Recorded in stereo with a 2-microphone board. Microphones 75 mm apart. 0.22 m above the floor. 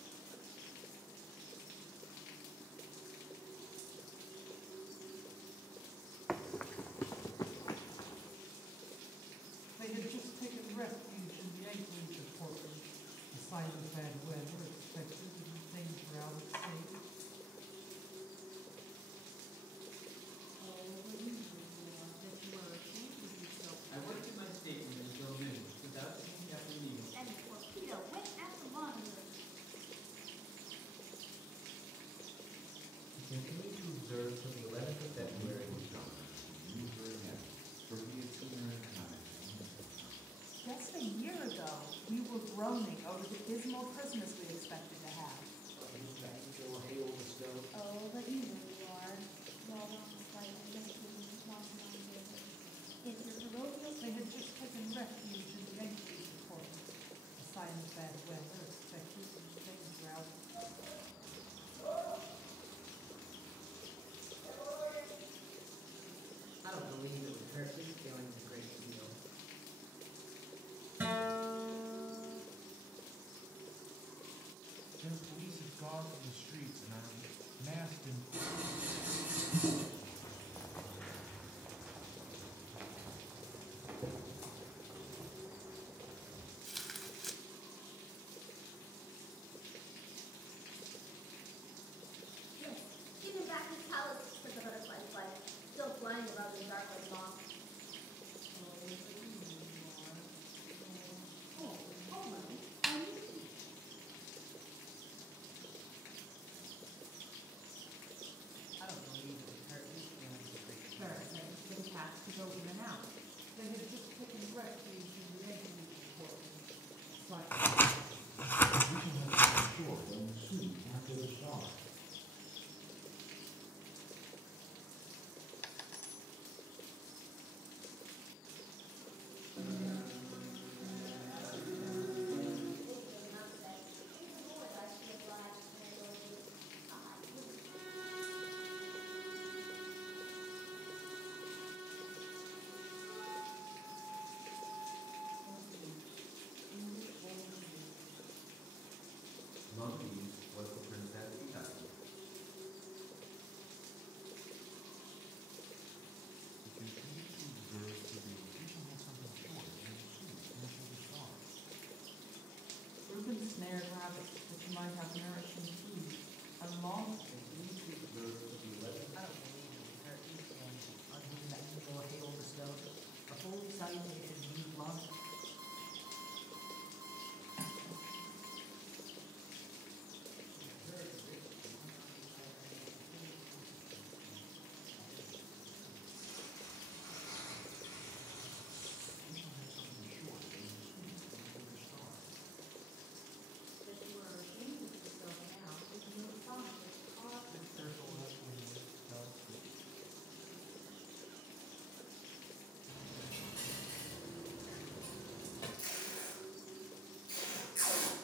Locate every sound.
6.3 s running footsteps: centre (ahead or behind), 0.6 m; by 8.3 s 70° left (ahead or behind), 1.1 m
9.8 s a man speaking: 40° left (ahead or behind), 1.5 m
16.5 s dishes clattering: 30° left (ahead or behind), 0.8 m
20.6 s a woman speaking: 45° right (ahead or behind), 5 m
22.2 s a woman speaking: 45° right (ahead or behind), 1.4 m
23.9 s a man speaking: 70° left (ahead or behind), 4 m
27.1 s a woman speaking: 15° right (ahead or behind), 1.6 m
33.2 s a man speaking: 10° left (ahead or behind), 1.9 m
35.1 s a man speaking: 55° right (ahead or behind), 4 m
40.6 s a woman speaking: 30° left (ahead or behind), 1.1 m
45.8 s a man speaking: 10° right (ahead or behind), 3.5 m
47.7 s a woman speaking: 30° left (ahead or behind), 1.1 m
54.0 s a man speaking: 35° left (ahead or behind), 1.1 m
60.5 s a shout: 75° left (ahead or behind), 4 m
66.6 s a man speaking: 55° right (ahead or behind), 2.5 m
71.0 s a guitar: 25° right (ahead or behind), 1.9 m
75.0 s a man speaking: 15° right (ahead or behind), 1.0 m
78.3 s scissors: 20° right (ahead or behind), 5 m
79.9 s footsteps: 60° left (ahead or behind), 1.4 m; by 86.5 s 40° right (ahead or behind), 6 m
86.7 s tearing paper: centre (ahead or behind), 0.7 m
92.6 s a woman speaking: 55° left (ahead or behind), 2.5 m
98.5 s a woman speaking: 30° left (ahead or behind), 1.5 m
101.5 s a woman speaking: 35° right (ahead or behind), 5.5 m
102.8 s a snare drum: centre (ahead or behind), 0.7 m
108.8 s a man speaking: 25° left (ahead or behind), 1.5 m
111.0 s a woman speaking: 45° right (ahead or behind), 2.5 m
113.6 s a man speaking: 40° right (ahead or behind), 3.5 m
117.5 s scissors: 30° left (ahead or behind), 0.5 m
118.9 s a man speaking: 70° left (ahead or behind), 3 m
125.6 s a dropped coin: 30° left (ahead or behind), 0.6 m
129.6 s a guitar: 25° right (ahead or behind), 3 m
132.8 s a woman speaking: 60° right (ahead or behind), 4 m
137.7 s a violin: 20° right (ahead or behind), 2.5 m
143.1 s a flute: 30° right (ahead or behind), 2.5 m
145.4 s a woman speaking: 55° right (ahead or behind), 4.5 m
149.7 s a man speaking: 40° left (ahead or behind), 4 m
156.7 s a man speaking: centre (ahead or behind), 1.0 m
158.6 s a man speaking: 35° right (ahead or behind), 1.2 m
163.1 s a woman speaking: 35° left (ahead or behind), 1.5 m
167.2 s a man speaking: 20° right (ahead or behind), 4.5 m
169.2 s a man speaking: 20° left (ahead or behind), 1.0 m
171.1 s a man speaking: 40° left (ahead or behind), 1.6 m
175.1 s an alarm clock: 60° right (ahead or behind), 1.4 m
177.6 s cutlery clinking: 30° right (ahead or behind), 0.9 m
180.6 s a man speaking: 40° left (ahead or behind), 3.5 m
186.1 s tearing paper: 70° left (ahead or behind), 5 m
189.2 s a man speaking: centre (ahead or behind), 2 m
193.8 s a woman speaking: 40° left (ahead or behind), 5 m
197.5 s a man speaking: 5° left (ahead or behind), 1.1 m
202.9 s a dropped coin: 60° left (ahead or behind), 4.5 m
205.8 s tape being pulled: 70° left (ahead or behind), 3 m